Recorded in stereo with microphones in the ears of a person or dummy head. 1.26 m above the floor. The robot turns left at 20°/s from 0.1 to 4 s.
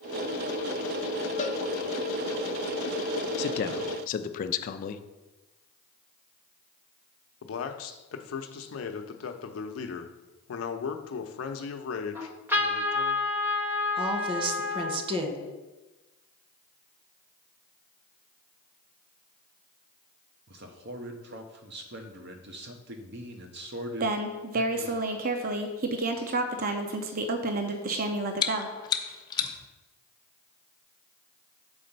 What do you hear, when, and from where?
1.4 s a cowbell: 45° left (ahead or behind), 1.1 m; by 1.6 s 40° left (ahead or behind), 1.1 m
3.4 s a man speaking: 60° left (ahead or behind), 0.7 m; by 5.0 s 50° left (ahead or behind), 0.7 m
7.4 s a man speaking: 80° left, 0.9 m
12.2 s a trumpet: 10° right (ahead or behind), 1.4 m
14.0 s a woman speaking: 30° right (ahead or behind), 1.3 m
20.5 s a man speaking: 50° right (ahead or behind), 0.7 m
24.0 s a woman speaking: 50° right (ahead or behind), 0.6 m
28.4 s chewing: 25° left (ahead or behind), 1.0 m